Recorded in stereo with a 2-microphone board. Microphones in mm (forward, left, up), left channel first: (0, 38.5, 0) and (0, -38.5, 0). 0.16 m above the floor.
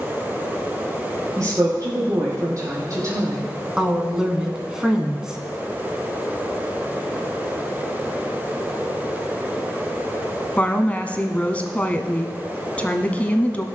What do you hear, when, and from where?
1.4 s a woman speaking: 45° right (ahead or behind), 6 m
3.8 s a woman speaking: 10° right (ahead or behind), 1.6 m
10.6 s a woman speaking: 20° left (ahead or behind), 1.0 m